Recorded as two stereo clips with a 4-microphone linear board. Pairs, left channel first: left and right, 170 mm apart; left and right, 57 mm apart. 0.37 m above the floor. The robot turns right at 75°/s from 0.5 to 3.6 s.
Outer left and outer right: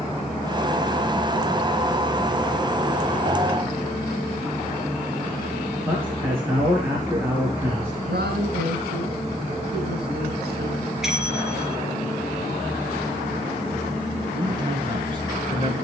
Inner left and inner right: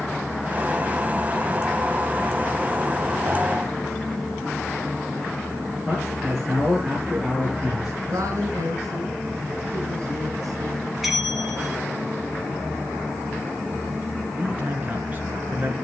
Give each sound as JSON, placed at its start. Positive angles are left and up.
{"t": 5.8, "sound": "a man speaking", "side_deg": -15, "distance_m": 5.0}
{"t": 8.1, "sound": "a woman speaking", "side_deg": -75, "distance_m": 4.0}
{"t": 11.0, "sound": "a bell", "side_deg": -5, "distance_m": 4.5}
{"t": 14.3, "sound": "a man speaking", "side_deg": -30, "distance_m": 4.0}